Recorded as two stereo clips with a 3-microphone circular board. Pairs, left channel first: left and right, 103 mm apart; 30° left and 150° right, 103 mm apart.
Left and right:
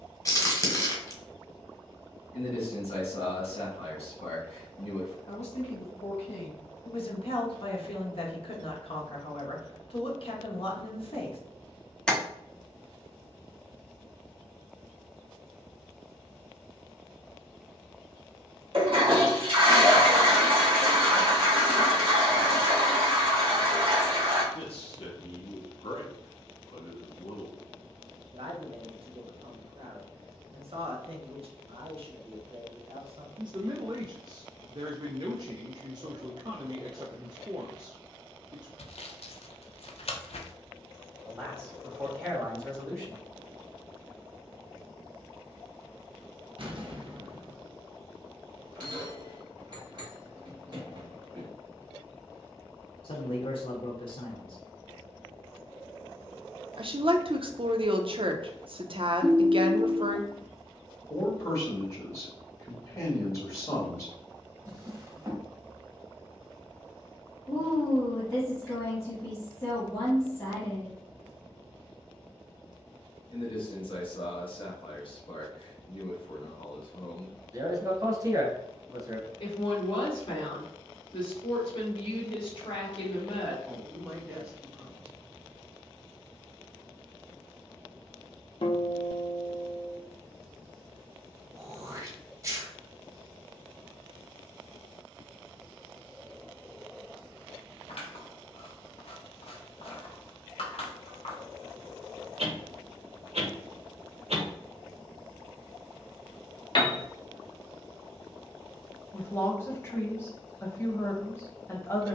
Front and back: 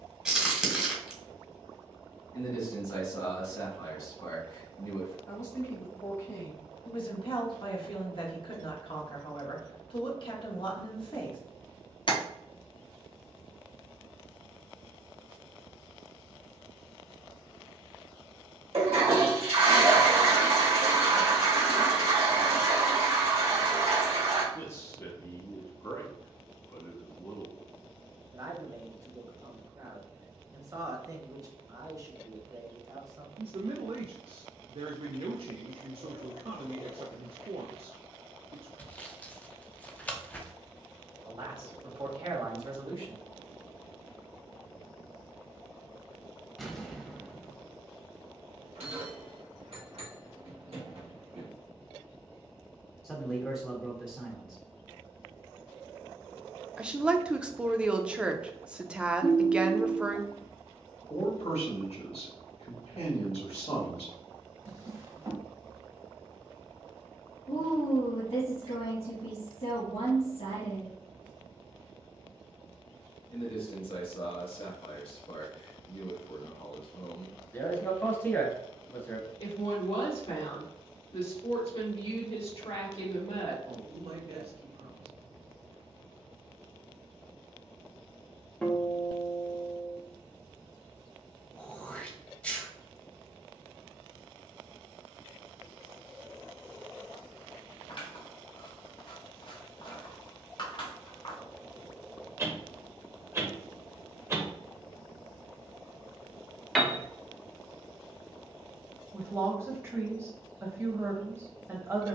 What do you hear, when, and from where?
0.2 s a crack: 130° left, 1.1 m
2.3 s a man speaking: 75° left, 1.6 m
5.3 s a woman speaking: 95° left, 1.1 m
6.8 s a woman speaking: 65° left, 1.1 m
12.1 s tapping: 10° left, 0.6 m
18.7 s a toilet flushing: 125° right, 1.6 m
24.5 s a man speaking: 85° left, 1.4 m
28.3 s a man speaking: 95° right, 1.1 m
33.4 s a man speaking: 135° right, 0.5 m
38.8 s sawing: 105° left, 0.5 m
41.2 s a man speaking: 155° right, 1.5 m
46.6 s an explosion: 60° right, 0.7 m
48.6 s a bell: 135° right, 1.3 m
53.0 s a man speaking: 110° left, 0.7 m
56.8 s a woman speaking: 70° right, 0.5 m
59.2 s a ringtone: 70° left, 1.9 m
61.1 s a man speaking: 30° left, 1.7 m
64.7 s a drawer: 130° right, 1.1 m
67.5 s a woman speaking: 25° left, 1.7 m
73.3 s a man speaking: 55° left, 1.0 m
77.5 s a man speaking: 40° right, 0.8 m
79.4 s a woman speaking: 55° left, 1.7 m
83.7 s a woman speaking: 160° right, 1.7 m
88.6 s a guitar: 105° left, 0.7 m
91.6 s throat clearing: 45° right, 0.9 m
97.9 s scissors: 70° left, 0.9 m
102.4 s a whoosh: 85° right, 0.8 m
106.8 s a piano: 115° left, 0.8 m
109.1 s a woman speaking: 150° left, 1.0 m